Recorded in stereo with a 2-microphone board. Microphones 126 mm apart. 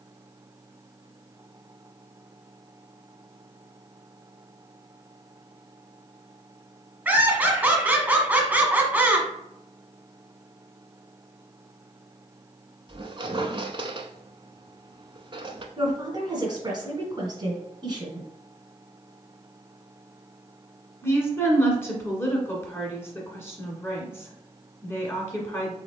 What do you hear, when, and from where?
7.0 s laughter: 15° right (ahead or behind), 1.3 m
12.9 s a squeak: 40° right (ahead or behind), 0.6 m
15.8 s a woman speaking: 35° right (ahead or behind), 1.4 m
21.0 s a woman speaking: 20° left (ahead or behind), 1.8 m